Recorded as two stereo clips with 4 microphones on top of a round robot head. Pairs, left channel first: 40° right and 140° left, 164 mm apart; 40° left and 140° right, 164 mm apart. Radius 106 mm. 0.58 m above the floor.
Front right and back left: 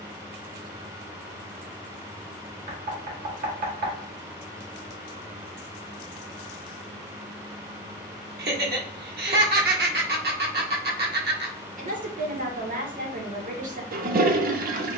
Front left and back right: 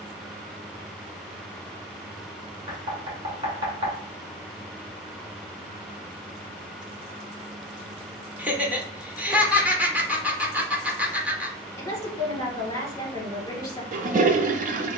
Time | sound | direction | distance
2.7 | knocking | 160° left | 2.5 m
8.4 | laughter | 140° left | 1.5 m
11.8 | a woman speaking | 115° left | 2.5 m
13.9 | a toilet flushing | 175° left | 0.5 m